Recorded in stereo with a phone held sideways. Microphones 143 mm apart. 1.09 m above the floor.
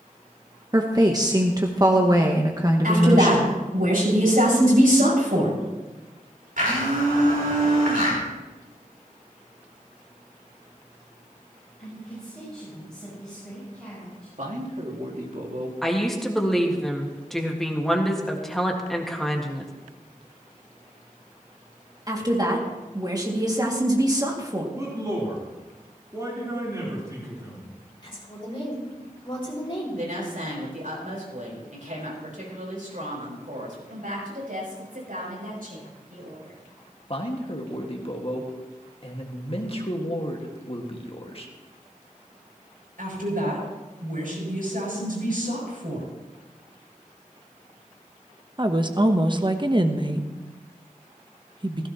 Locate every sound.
0.7 s a woman speaking: 25° right (ahead or behind), 1.0 m
2.8 s a woman speaking: 85° right, 6 m
6.6 s a blender: 70° right (ahead or behind), 4.5 m
11.8 s a woman speaking: 5° left (ahead or behind), 6 m
14.4 s a man speaking: 60° right (ahead or behind), 2.5 m
15.8 s a woman speaking: centre (ahead or behind), 1.7 m
22.1 s a woman speaking: 25° right (ahead or behind), 2 m
24.8 s a man speaking: 25° right (ahead or behind), 3.5 m
28.0 s a woman speaking: 35° left (ahead or behind), 6.5 m
30.0 s a woman speaking: 65° right (ahead or behind), 4.5 m
33.9 s a woman speaking: 80° right, 7.5 m
37.1 s a man speaking: 40° left (ahead or behind), 1.8 m
43.0 s a woman speaking: 75° right (ahead or behind), 7 m
48.6 s a woman speaking: 35° right (ahead or behind), 1.0 m